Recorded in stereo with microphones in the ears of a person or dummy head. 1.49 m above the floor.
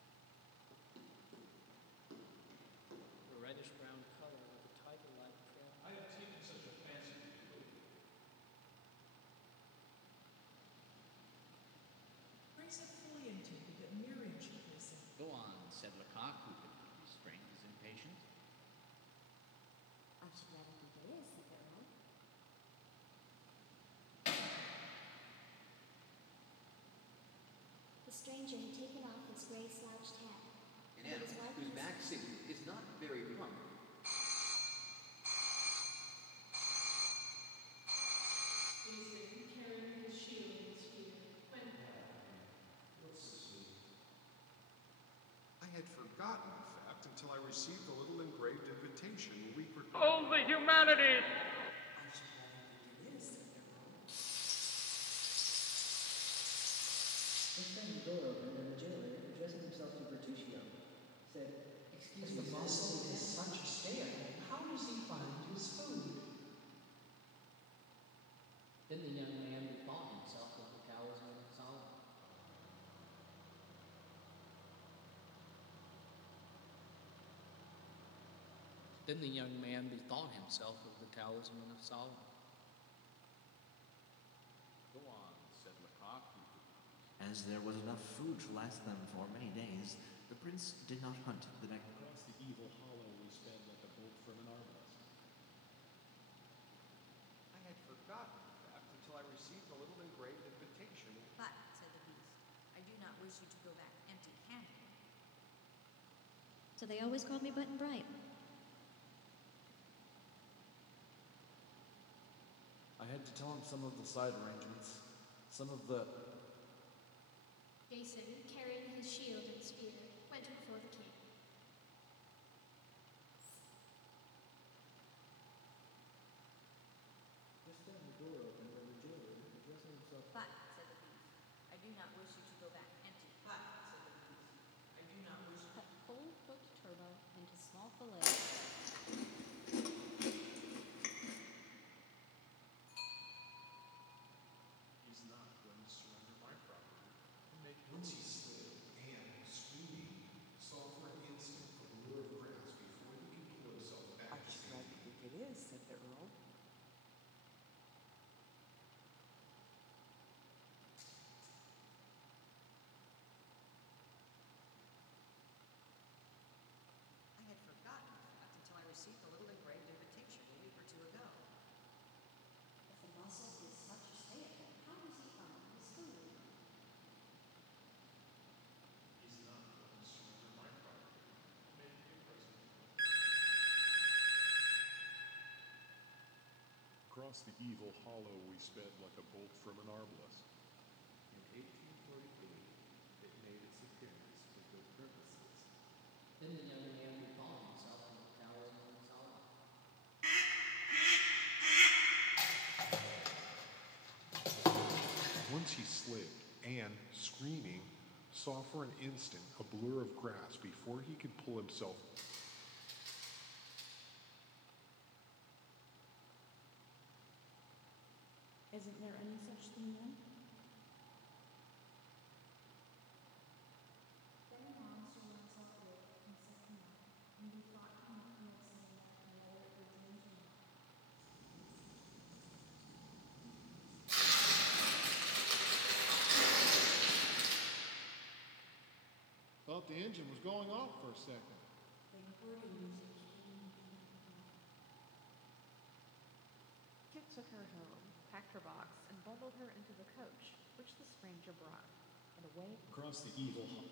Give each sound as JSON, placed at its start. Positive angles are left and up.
{"t": 0.7, "sound": "running footsteps", "side_deg": -45, "distance_m": 3.0}
{"t": 3.3, "sound": "a man speaking", "side_deg": 60, "distance_m": 1.1}
{"t": 5.8, "sound": "a man speaking", "side_deg": -30, "distance_m": 6.5}
{"t": 12.6, "sound": "a woman speaking", "side_deg": 45, "distance_m": 6.5}
{"t": 15.2, "sound": "a man speaking", "side_deg": -40, "distance_m": 0.9}
{"t": 20.2, "sound": "a woman speaking", "side_deg": 85, "distance_m": 1.0}
{"t": 24.2, "sound": "hammering", "side_deg": 40, "distance_m": 2.5}
{"t": 28.1, "sound": "a woman speaking", "side_deg": -30, "distance_m": 2.0}
{"t": 31.0, "sound": "a man speaking", "side_deg": -10, "distance_m": 2.5}
{"t": 34.0, "sound": "a doorbell", "side_deg": -10, "distance_m": 0.9}
{"t": 38.8, "sound": "a woman speaking", "side_deg": -70, "distance_m": 6.5}
{"t": 41.8, "sound": "a man speaking", "side_deg": -85, "distance_m": 6.5}
{"t": 45.6, "sound": "a man speaking", "side_deg": 85, "distance_m": 1.5}
{"t": 49.9, "sound": "a shout", "side_deg": 10, "distance_m": 0.5}
{"t": 52.0, "sound": "a woman speaking", "side_deg": 65, "distance_m": 5.5}
{"t": 54.1, "sound": "frying", "side_deg": 30, "distance_m": 2.5}
{"t": 57.6, "sound": "a man speaking", "side_deg": -30, "distance_m": 3.0}
{"t": 62.2, "sound": "a woman speaking", "side_deg": -30, "distance_m": 7.0}
{"t": 68.9, "sound": "a man speaking", "side_deg": -40, "distance_m": 1.6}
{"t": 72.2, "sound": "a microwave", "side_deg": -5, "distance_m": 6.0}
{"t": 79.1, "sound": "a man speaking", "side_deg": 55, "distance_m": 0.7}
{"t": 84.9, "sound": "a man speaking", "side_deg": 25, "distance_m": 1.0}
{"t": 87.2, "sound": "a man speaking", "side_deg": 75, "distance_m": 1.0}
{"t": 91.9, "sound": "a man speaking", "side_deg": 35, "distance_m": 0.9}
{"t": 97.5, "sound": "a man speaking", "side_deg": -5, "distance_m": 1.4}
{"t": 101.4, "sound": "a woman speaking", "side_deg": 75, "distance_m": 0.9}
{"t": 106.8, "sound": "a woman speaking", "side_deg": 40, "distance_m": 0.8}
{"t": 113.0, "sound": "a man speaking", "side_deg": 35, "distance_m": 1.1}
{"t": 117.9, "sound": "a woman speaking", "side_deg": 80, "distance_m": 2.0}
{"t": 123.4, "sound": "cutlery clinking", "side_deg": -15, "distance_m": 2.5}
{"t": 127.7, "sound": "a man speaking", "side_deg": 45, "distance_m": 1.6}
{"t": 130.3, "sound": "a woman speaking", "side_deg": 25, "distance_m": 1.5}
{"t": 133.4, "sound": "a woman speaking", "side_deg": -80, "distance_m": 5.0}
{"t": 135.7, "sound": "a woman speaking", "side_deg": 20, "distance_m": 0.7}
{"t": 138.2, "sound": "chewing", "side_deg": 60, "distance_m": 1.5}
{"t": 142.9, "sound": "a bell", "side_deg": 70, "distance_m": 2.5}
{"t": 145.0, "sound": "a man speaking", "side_deg": -20, "distance_m": 1.9}
{"t": 147.8, "sound": "a man speaking", "side_deg": -75, "distance_m": 6.0}
{"t": 154.3, "sound": "a woman speaking", "side_deg": -10, "distance_m": 0.9}
{"t": 161.0, "sound": "a squeak", "side_deg": -15, "distance_m": 7.5}
{"t": 167.4, "sound": "a man speaking", "side_deg": 85, "distance_m": 1.7}
{"t": 172.9, "sound": "a woman speaking", "side_deg": 25, "distance_m": 2.5}
{"t": 179.2, "sound": "a man speaking", "side_deg": -35, "distance_m": 6.5}
{"t": 183.0, "sound": "a phone ringing", "side_deg": -20, "distance_m": 0.8}
{"t": 187.1, "sound": "a man speaking", "side_deg": -15, "distance_m": 0.5}
{"t": 191.3, "sound": "a man speaking", "side_deg": -55, "distance_m": 1.1}
{"t": 196.4, "sound": "a man speaking", "side_deg": -65, "distance_m": 1.8}
{"t": 200.2, "sound": "a scream", "side_deg": -45, "distance_m": 2.5}
{"t": 202.4, "sound": "a rattle", "side_deg": 20, "distance_m": 1.4}
{"t": 205.5, "sound": "a man speaking", "side_deg": -5, "distance_m": 0.6}
{"t": 212.2, "sound": "a camera shutter", "side_deg": -55, "distance_m": 4.0}
{"t": 218.7, "sound": "a woman speaking", "side_deg": 35, "distance_m": 1.4}
{"t": 224.5, "sound": "a woman speaking", "side_deg": -55, "distance_m": 1.5}
{"t": 231.1, "sound": "a crack", "side_deg": -45, "distance_m": 6.0}
{"t": 234.1, "sound": "tearing paper", "side_deg": -65, "distance_m": 3.0}
{"t": 239.7, "sound": "a man speaking", "side_deg": -40, "distance_m": 0.8}
{"t": 242.1, "sound": "a woman speaking", "side_deg": 65, "distance_m": 3.0}
{"t": 247.1, "sound": "a woman speaking", "side_deg": -10, "distance_m": 0.8}
{"t": 252.9, "sound": "a man speaking", "side_deg": 25, "distance_m": 1.3}